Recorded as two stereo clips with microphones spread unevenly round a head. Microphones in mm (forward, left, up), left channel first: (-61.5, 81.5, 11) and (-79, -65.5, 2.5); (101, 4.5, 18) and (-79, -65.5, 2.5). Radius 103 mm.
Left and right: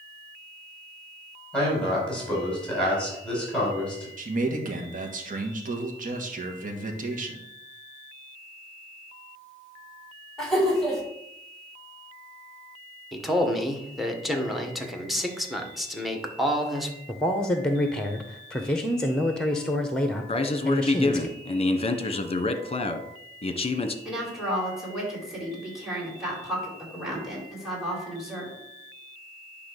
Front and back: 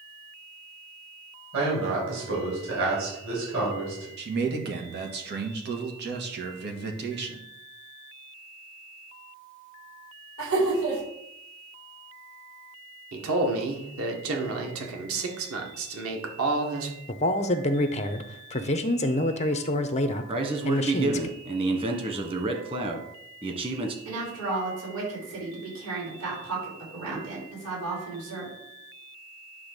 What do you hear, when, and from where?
1.5 s a man speaking: 165° left, 5.5 m
4.2 s a man speaking: 125° right, 1.6 m
10.4 s laughter: 170° left, 5 m
13.1 s a man speaking: 175° left, 1.7 m
17.1 s a man speaking: 5° left, 0.6 m
20.3 s a man speaking: 135° left, 1.2 m
24.1 s a woman speaking: 175° left, 5 m